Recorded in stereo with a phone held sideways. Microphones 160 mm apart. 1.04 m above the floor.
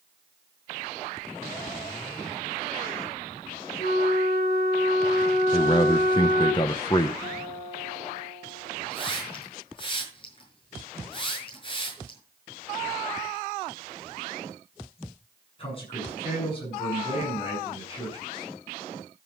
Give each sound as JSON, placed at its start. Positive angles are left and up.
{"t": 3.8, "sound": "a flute", "side_deg": 75, "distance_m": 4.5}
{"t": 5.5, "sound": "a man speaking", "side_deg": 30, "distance_m": 0.9}
{"t": 7.2, "sound": "a guitar", "side_deg": 30, "distance_m": 9.0}
{"t": 8.9, "sound": "a hiss", "side_deg": 30, "distance_m": 7.5}
{"t": 15.6, "sound": "a man speaking", "side_deg": 35, "distance_m": 8.0}